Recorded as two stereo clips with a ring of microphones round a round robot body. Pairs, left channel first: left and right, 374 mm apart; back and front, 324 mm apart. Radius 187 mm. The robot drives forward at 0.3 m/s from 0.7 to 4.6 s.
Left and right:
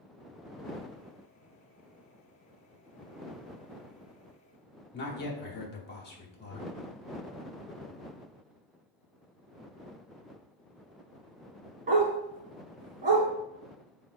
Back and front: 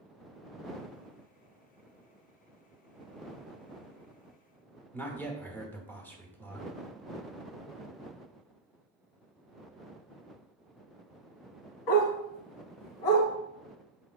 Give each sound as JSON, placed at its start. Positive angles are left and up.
{"t": 4.9, "sound": "a man speaking", "azimuth_deg": 105, "distance_m": 0.8}
{"t": 11.9, "sound": "a dog barking", "azimuth_deg": -160, "distance_m": 0.8}